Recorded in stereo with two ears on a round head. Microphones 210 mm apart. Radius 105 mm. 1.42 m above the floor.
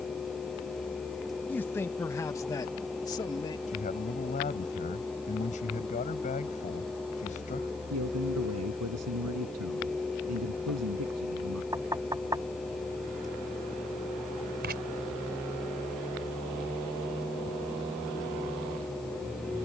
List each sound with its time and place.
1.5 s a man speaking: 10° left (ahead or behind); by 3.6 s 20° left (ahead or behind)
3.7 s a man speaking: 35° left (ahead or behind)
7.9 s a man speaking: 85° right
11.7 s knocking: 15° right (ahead or behind)
14.6 s writing: 45° right (ahead or behind)